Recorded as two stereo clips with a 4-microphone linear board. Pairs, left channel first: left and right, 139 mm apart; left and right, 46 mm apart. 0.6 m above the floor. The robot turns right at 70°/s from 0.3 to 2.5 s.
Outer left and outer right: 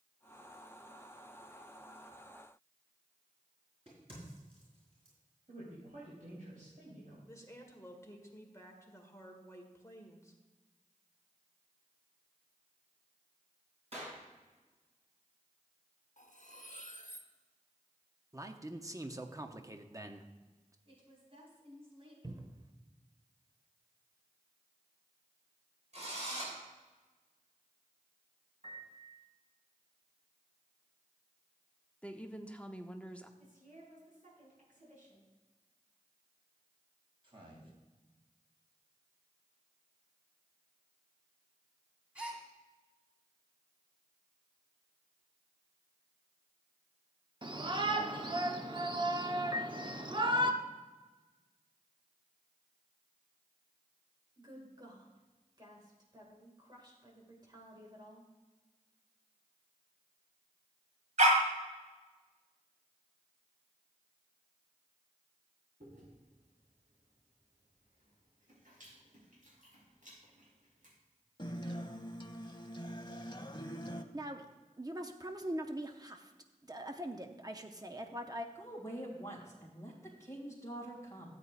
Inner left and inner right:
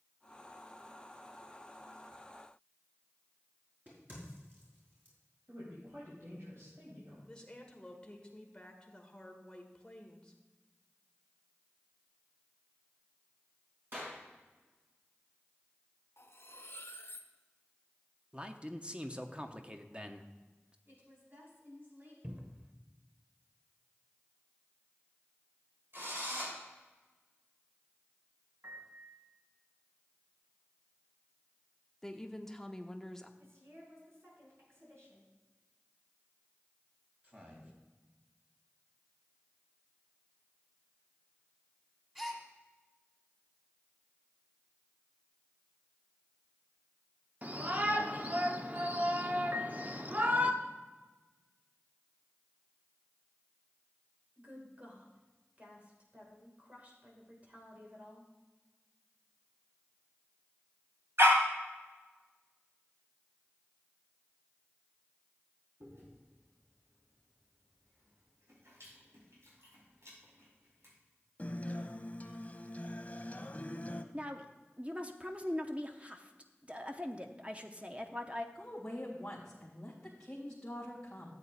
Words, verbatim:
This antelope takes me back to the hard white plains. Life didn't seem so complicated then. It was thus enslaving. They even tell me wonders. This year was the second exhibition. Five. Good God, gasped Bevan, crushed by the brutality of it all. Now, you must promise me not to be huffed, uh, offended, I should say, at what I... Go away at once and let the king's daughter come.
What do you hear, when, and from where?
3.9 s a crack: 45° right (ahead or behind), 4.5 m
5.5 s a woman speaking: 70° right (ahead or behind), 4 m
7.3 s a woman speaking: 20° left (ahead or behind), 1.7 m
13.9 s a clap: 50° right (ahead or behind), 4.5 m
16.2 s cutlery clinking: 65° left (ahead or behind), 0.9 m
18.3 s a man speaking: 25° right (ahead or behind), 0.7 m
20.9 s a woman speaking: 45° right (ahead or behind), 4.5 m
22.2 s a cupboard door: 30° right (ahead or behind), 0.8 m
25.9 s a drill: 55° right (ahead or behind), 3 m
28.6 s a piano: 50° right (ahead or behind), 2.5 m
32.0 s a woman speaking: 10° left (ahead or behind), 0.8 m
33.4 s a woman speaking: 70° right (ahead or behind), 5.5 m
37.2 s a man speaking: 40° right (ahead or behind), 3 m
42.1 s a gasp: 10° right (ahead or behind), 1.8 m
47.4 s a shout: 35° right (ahead or behind), 1.0 m
49.5 s a piano: 25° right (ahead or behind), 0.5 m
54.4 s a woman speaking: 30° right (ahead or behind), 3 m
61.2 s a dog barking: 60° right (ahead or behind), 1.6 m
65.8 s chewing: 75° right (ahead or behind), 5 m
71.4 s a guitar: 35° left (ahead or behind), 0.7 m
74.1 s a woman speaking: 30° right (ahead or behind), 0.7 m
78.5 s a woman speaking: 20° left (ahead or behind), 3 m